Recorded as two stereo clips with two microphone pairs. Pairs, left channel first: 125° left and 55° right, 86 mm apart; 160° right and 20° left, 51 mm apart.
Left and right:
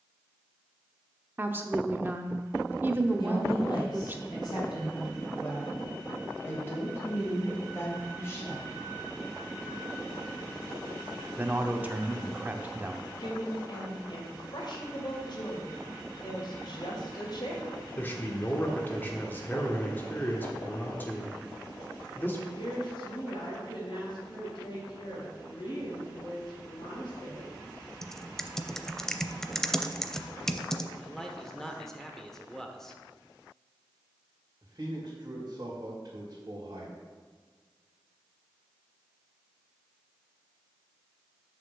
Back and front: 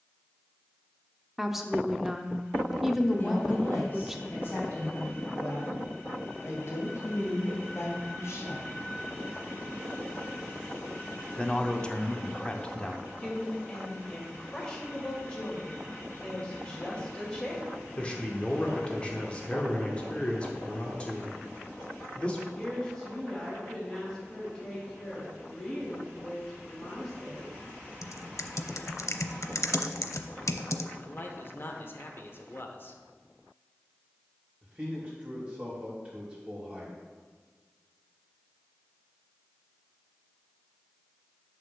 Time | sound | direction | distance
1.4 | a woman speaking | 45° right | 0.7 m
3.2 | a woman speaking | 150° left | 3 m
5.3 | a woman speaking | straight behind | 2 m
11.4 | a man speaking | 105° right | 0.7 m
13.1 | a woman speaking | 130° left | 2.5 m
18.0 | a man speaking | 155° left | 1.1 m
22.5 | a woman speaking | 130° left | 3 m
28.0 | typing on a keyboard | 155° right | 0.5 m
31.0 | a man speaking | 155° right | 0.9 m
34.6 | a man speaking | 30° right | 2 m